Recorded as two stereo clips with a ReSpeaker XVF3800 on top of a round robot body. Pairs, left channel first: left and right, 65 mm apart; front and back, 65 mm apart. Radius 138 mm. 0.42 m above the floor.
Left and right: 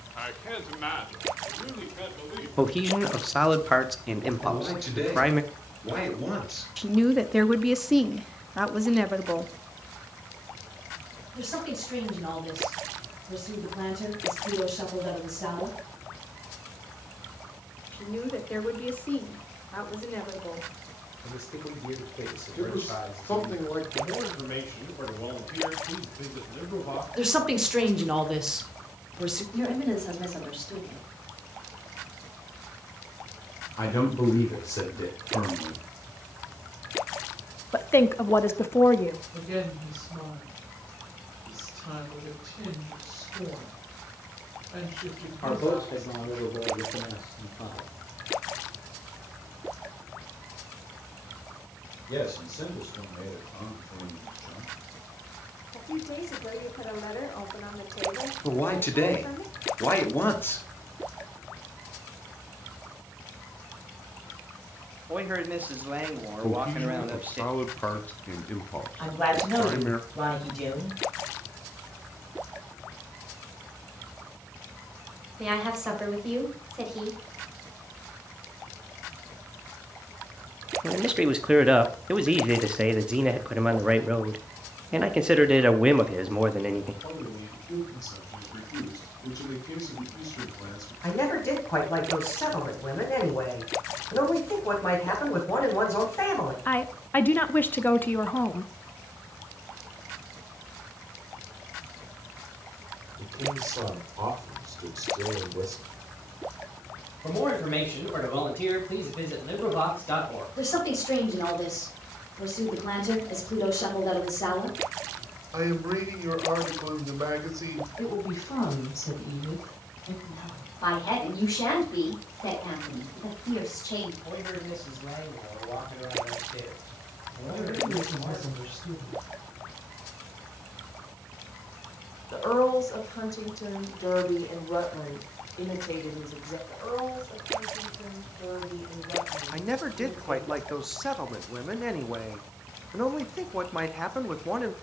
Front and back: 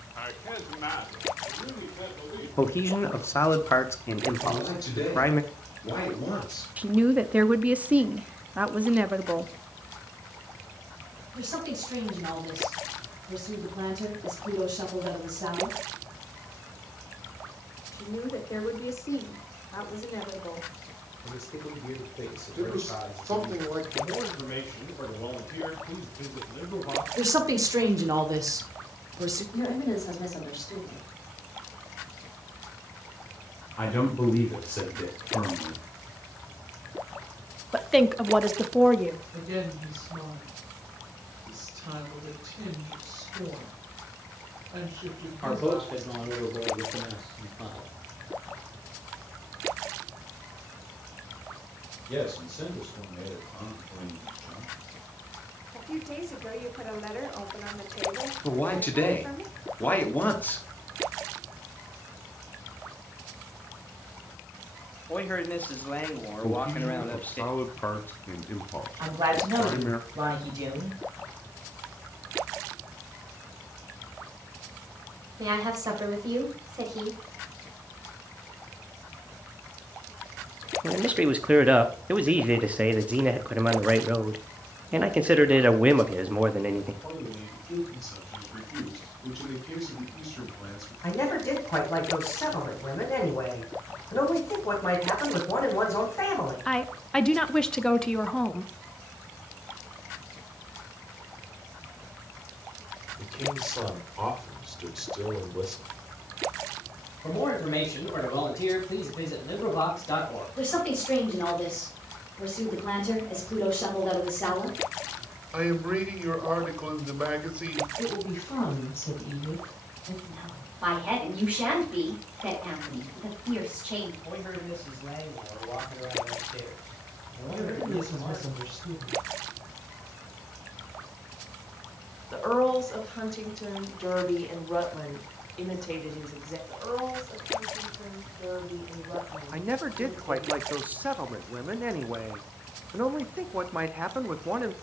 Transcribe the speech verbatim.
I can't imagine. I really can't believe it. Cohesion of solid parts and impulse. Why The today? primary Why at once? She knew that there would be a scene. That was inevitable. There's something strange in all this, pursued the planter as Cleo shuffled out of the saddle. She knew that there would be a scene. That was inevitable. It was something like, for more information, very well appear, please visit LibriVox. There's something strange in all this. Pursu- Your Eminence has misunderstood me. I don't believe it, said Dick firmly. But think of what is before you. Again he smiled, this time with a tinge of scorn, and shifted Our his boats eyes. had gone overboard with finesse and clout. Yes, and Sanders told me at Tom joining his charge. A few days ago you put a letter open on the table. But why today? Why at once? Boy heard Missus Langmore walking around upstairs. Solid parts and impulse. I'm glad to know Primary- you, Ronicky June. May I have supper with you? Said he. When the mystery was cleared up, it was easy to say that Xena had put him on the right road, and I considered it a whim of his more than anything. Finally, food consumption is refused, which in the case of the Eastern plants... I never did quite like those settlement women anyway. And only think what might happen with one in one's own family. I, I do not wish to go to your home. The king's son often stood still and listened. For more information or to volunteer, please visit LibriVox dot org. There's something strange in all this, pursued the planter as Cleo shuffled out of the sala. I am reading your article in the magazine. It will be fun, said Edith. No, by heaven, you shan't be, said Anthony with a fierce change. Boy heard Missus Langmore walking around upstairs. Your Eminence has misunderstood me. The Earls of Huntington, Derby, and Rutland imitated his example. The Earls of Huntington, Derby, and Rutland. I never did quite like those settlement women anyway. And only think what might happen with one in...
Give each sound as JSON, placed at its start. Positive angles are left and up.
{"t": 0.1, "sound": "a man speaking", "azimuth_deg": 30, "distance_m": 1.3}
{"t": 2.6, "sound": "a man speaking", "azimuth_deg": 0, "distance_m": 1.2}
{"t": 4.4, "sound": "a man speaking", "azimuth_deg": 0, "distance_m": 4.0}
{"t": 6.8, "sound": "a woman speaking", "azimuth_deg": -170, "distance_m": 0.8}
{"t": 11.3, "sound": "a woman speaking", "azimuth_deg": -175, "distance_m": 4.0}
{"t": 17.9, "sound": "a woman speaking", "azimuth_deg": 30, "distance_m": 1.8}
{"t": 21.2, "sound": "a man speaking", "azimuth_deg": 55, "distance_m": 2.5}
{"t": 22.6, "sound": "a man speaking", "azimuth_deg": 145, "distance_m": 1.9}
{"t": 23.9, "sound": "a man speaking", "azimuth_deg": 50, "distance_m": 3.5}
{"t": 27.2, "sound": "a woman speaking", "azimuth_deg": -170, "distance_m": 1.6}
{"t": 29.5, "sound": "a woman speaking", "azimuth_deg": 0, "distance_m": 2.5}
{"t": 33.8, "sound": "a man speaking", "azimuth_deg": 65, "distance_m": 2.5}
{"t": 37.7, "sound": "a woman speaking", "azimuth_deg": 95, "distance_m": 0.9}
{"t": 39.3, "sound": "a woman speaking", "azimuth_deg": 180, "distance_m": 3.0}
{"t": 45.4, "sound": "a man speaking", "azimuth_deg": 90, "distance_m": 1.4}
{"t": 52.1, "sound": "a man speaking", "azimuth_deg": 80, "distance_m": 2.5}
{"t": 55.7, "sound": "a woman speaking", "azimuth_deg": 90, "distance_m": 1.8}
{"t": 58.4, "sound": "a man speaking", "azimuth_deg": 50, "distance_m": 1.7}
{"t": 65.1, "sound": "a man speaking", "azimuth_deg": -45, "distance_m": 1.4}
{"t": 66.4, "sound": "a man speaking", "azimuth_deg": 35, "distance_m": 0.9}
{"t": 69.0, "sound": "a man speaking", "azimuth_deg": 180, "distance_m": 4.5}
{"t": 75.4, "sound": "a woman speaking", "azimuth_deg": -170, "distance_m": 2.5}
{"t": 80.8, "sound": "a man speaking", "azimuth_deg": -145, "distance_m": 0.9}
{"t": 87.0, "sound": "a man speaking", "azimuth_deg": 85, "distance_m": 3.5}
{"t": 91.0, "sound": "a man speaking", "azimuth_deg": 45, "distance_m": 3.0}
{"t": 96.7, "sound": "a woman speaking", "azimuth_deg": 70, "distance_m": 0.9}
{"t": 103.2, "sound": "a man speaking", "azimuth_deg": -105, "distance_m": 1.8}
{"t": 107.2, "sound": "a man speaking", "azimuth_deg": 40, "distance_m": 3.5}
{"t": 110.6, "sound": "a woman speaking", "azimuth_deg": 75, "distance_m": 3.5}
{"t": 115.5, "sound": "a man speaking", "azimuth_deg": -115, "distance_m": 1.9}
{"t": 118.0, "sound": "a woman speaking", "azimuth_deg": 50, "distance_m": 3.0}
{"t": 120.2, "sound": "a woman speaking", "azimuth_deg": 110, "distance_m": 3.0}
{"t": 124.2, "sound": "a man speaking", "azimuth_deg": 70, "distance_m": 4.0}
{"t": 127.5, "sound": "a woman speaking", "azimuth_deg": 160, "distance_m": 4.5}
{"t": 132.3, "sound": "a woman speaking", "azimuth_deg": 85, "distance_m": 2.5}
{"t": 136.7, "sound": "a woman speaking", "azimuth_deg": 155, "distance_m": 4.0}
{"t": 139.5, "sound": "a man speaking", "azimuth_deg": -165, "distance_m": 0.9}